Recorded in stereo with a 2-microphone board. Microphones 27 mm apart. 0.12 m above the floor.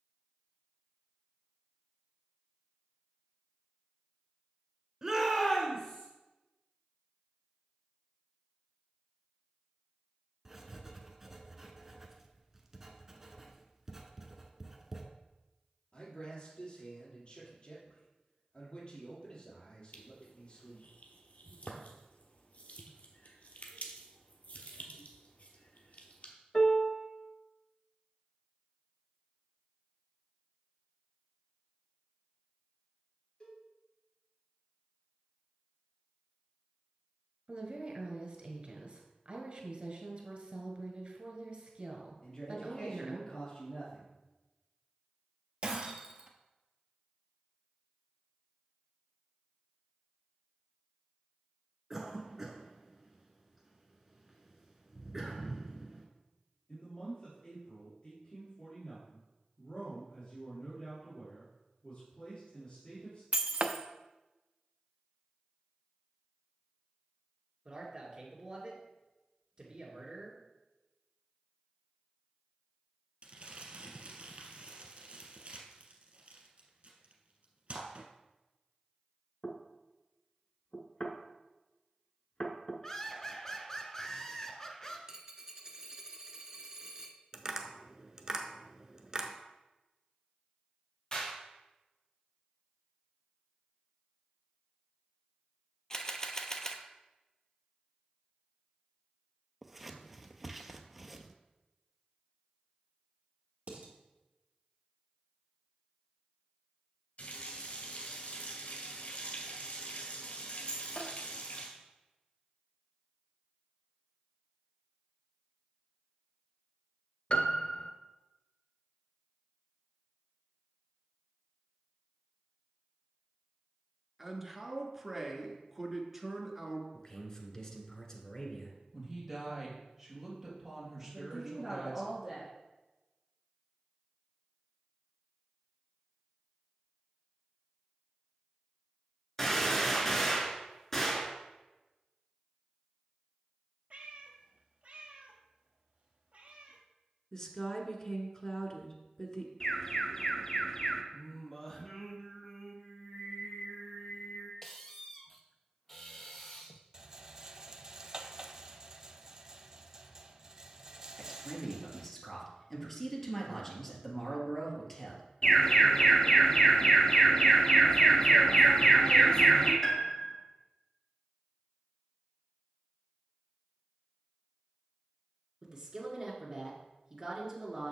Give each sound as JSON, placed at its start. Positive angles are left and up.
{"t": 5.0, "sound": "a shout", "side_deg": -25, "distance_m": 1.2}
{"t": 10.4, "sound": "writing", "side_deg": -15, "distance_m": 0.9}
{"t": 15.9, "sound": "a man speaking", "side_deg": 40, "distance_m": 2.5}
{"t": 19.9, "sound": "crushing", "side_deg": 60, "distance_m": 1.1}
{"t": 26.5, "sound": "a piano", "side_deg": 25, "distance_m": 0.7}
{"t": 33.4, "sound": "a cowbell", "side_deg": 30, "distance_m": 2.0}
{"t": 37.5, "sound": "a woman speaking", "side_deg": -40, "distance_m": 1.4}
{"t": 42.2, "sound": "a man speaking", "side_deg": 30, "distance_m": 2.0}
{"t": 45.6, "sound": "breaking glass", "side_deg": -35, "distance_m": 1.0}
{"t": 51.9, "sound": "a cough", "side_deg": -10, "distance_m": 1.1}
{"t": 56.7, "sound": "a man speaking", "side_deg": 35, "distance_m": 2.5}
{"t": 63.3, "sound": "breaking glass", "side_deg": -45, "distance_m": 0.7}
{"t": 67.7, "sound": "a man speaking", "side_deg": -35, "distance_m": 2.0}
{"t": 73.2, "sound": "crumpling", "side_deg": -50, "distance_m": 1.4}
{"t": 79.4, "sound": "knocking", "side_deg": 30, "distance_m": 0.8}
{"t": 82.8, "sound": "laughter", "side_deg": 20, "distance_m": 1.1}
{"t": 85.1, "sound": "a dropped coin", "side_deg": -25, "distance_m": 0.8}
{"t": 87.3, "sound": "tapping", "side_deg": -25, "distance_m": 0.7}
{"t": 91.1, "sound": "a clap", "side_deg": 35, "distance_m": 2.5}
{"t": 95.9, "sound": "a camera shutter", "side_deg": 20, "distance_m": 0.6}
{"t": 99.6, "sound": "scissors", "side_deg": -5, "distance_m": 0.6}
{"t": 103.7, "sound": "dishes clattering", "side_deg": -60, "distance_m": 1.7}
{"t": 107.2, "sound": "a running tap", "side_deg": 55, "distance_m": 1.6}
{"t": 110.7, "sound": "breaking glass", "side_deg": 45, "distance_m": 1.9}
{"t": 117.3, "sound": "a piano", "side_deg": 45, "distance_m": 0.6}
{"t": 124.2, "sound": "a man speaking", "side_deg": -10, "distance_m": 1.2}
{"t": 126.9, "sound": "a man speaking", "side_deg": 25, "distance_m": 1.6}
{"t": 128.9, "sound": "a woman speaking", "side_deg": -10, "distance_m": 3.0}
{"t": 131.0, "sound": "a woman speaking", "side_deg": -20, "distance_m": 3.0}
{"t": 139.4, "sound": "a gunshot", "side_deg": 10, "distance_m": 1.4}
{"t": 143.9, "sound": "a cat meowing", "side_deg": -50, "distance_m": 0.9}
{"t": 147.3, "sound": "a woman speaking", "side_deg": 20, "distance_m": 1.1}
{"t": 149.6, "sound": "an alarm", "side_deg": 25, "distance_m": 0.9}
{"t": 151.1, "sound": "singing", "side_deg": 15, "distance_m": 1.1}
{"t": 154.6, "sound": "a squeak", "side_deg": 15, "distance_m": 0.9}
{"t": 156.9, "sound": "a rattle", "side_deg": -25, "distance_m": 0.6}
{"t": 161.2, "sound": "a man speaking", "side_deg": 10, "distance_m": 1.9}
{"t": 165.4, "sound": "an alarm", "side_deg": 35, "distance_m": 1.9}
{"t": 169.8, "sound": "a piano", "side_deg": 15, "distance_m": 1.6}
{"t": 175.6, "sound": "a woman speaking", "side_deg": -25, "distance_m": 1.9}